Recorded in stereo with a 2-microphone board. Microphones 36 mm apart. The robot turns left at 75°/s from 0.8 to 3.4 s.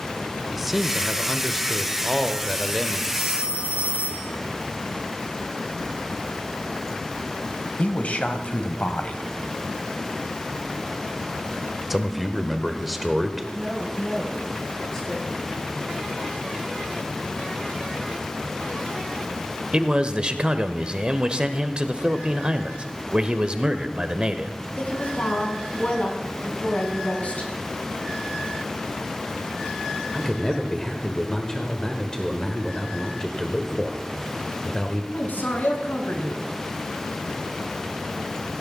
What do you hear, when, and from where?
0.5 s a man speaking: 10° right (ahead or behind), 0.9 m; by 3.0 s 15° left (ahead or behind), 0.9 m
3.1 s a phone ringing: 60° right (ahead or behind), 3 m; by 4.3 s 45° right (ahead or behind), 3 m
7.8 s a man speaking: 45° left (ahead or behind), 1.6 m
11.9 s a man speaking: 5° right (ahead or behind), 1.2 m
13.5 s a woman speaking: 20° left (ahead or behind), 7 m
19.7 s a man speaking: 30° right (ahead or behind), 1.0 m
24.8 s a woman speaking: 45° left (ahead or behind), 3.5 m
30.1 s a man speaking: 20° left (ahead or behind), 1.5 m
35.1 s a man speaking: 65° left (ahead or behind), 3.5 m